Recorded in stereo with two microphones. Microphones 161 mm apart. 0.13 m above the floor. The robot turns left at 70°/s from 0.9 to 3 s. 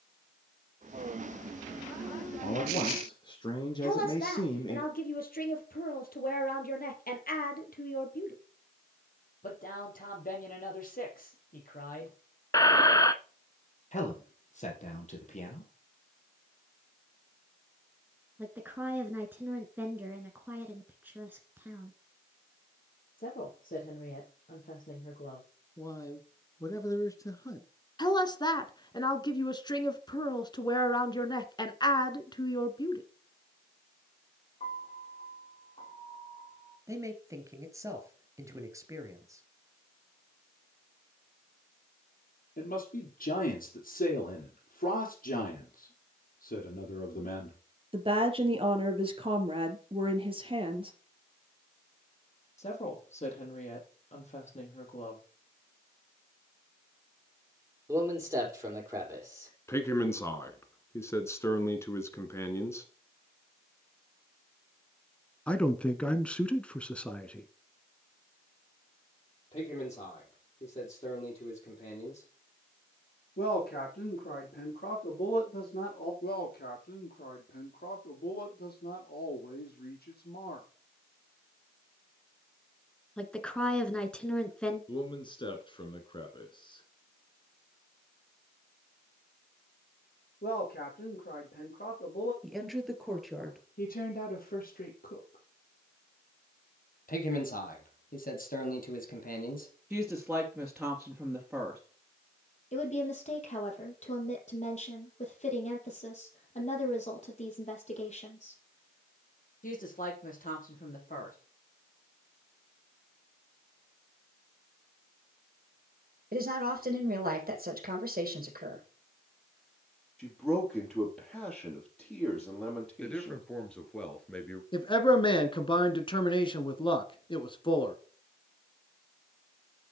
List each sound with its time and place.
2.4 s a man speaking: 75° left, 2 m; by 4.8 s 35° left, 2 m
3.8 s a woman speaking: 65° left (ahead or behind), 3 m
9.4 s a man speaking: 60° left (ahead or behind), 5 m
12.5 s a squeak: 20° left (ahead or behind), 0.8 m
13.9 s a man speaking: 45° left (ahead or behind), 3.5 m
18.4 s a woman speaking: 10° right (ahead or behind), 1.5 m
23.2 s a woman speaking: 60° left (ahead or behind), 5 m
25.8 s a man speaking: 20° left (ahead or behind), 1.3 m
28.0 s a woman speaking: 25° left (ahead or behind), 1.4 m
34.6 s a piano: 45° left (ahead or behind), 6.5 m
36.9 s a man speaking: 20° right (ahead or behind), 2.5 m
42.6 s a man speaking: 65° left (ahead or behind), 4 m
47.9 s a woman speaking: 35° right (ahead or behind), 3 m
52.6 s a woman speaking: 45° left (ahead or behind), 5.5 m
57.9 s a man speaking: 15° right (ahead or behind), 4.5 m
59.7 s a man speaking: 15° left (ahead or behind), 1.6 m
65.5 s a man speaking: 5° left (ahead or behind), 1.0 m
69.5 s a man speaking: 40° left (ahead or behind), 5.5 m
73.4 s a man speaking: 75° left (ahead or behind), 6 m
76.2 s a man speaking: 75° left (ahead or behind), 4 m
83.2 s a woman speaking: 5° left (ahead or behind), 2.0 m
84.9 s a man speaking: 30° left (ahead or behind), 1.9 m
90.4 s a man speaking: 70° left (ahead or behind), 6.5 m
92.4 s a woman speaking: centre (ahead or behind), 3 m
93.8 s a woman speaking: 65° left (ahead or behind), 3.5 m
97.1 s a man speaking: 60° left (ahead or behind), 4 m
99.9 s a woman speaking: 5° right (ahead or behind), 2.5 m
102.7 s a woman speaking: 45° left (ahead or behind), 4.5 m
109.6 s a woman speaking: 55° left (ahead or behind), 5.5 m
116.3 s a woman speaking: 65° right (ahead or behind), 4 m
120.2 s a man speaking: centre (ahead or behind), 3.5 m
123.0 s a man speaking: 5° left (ahead or behind), 2.5 m
124.7 s a man speaking: 30° left (ahead or behind), 1.5 m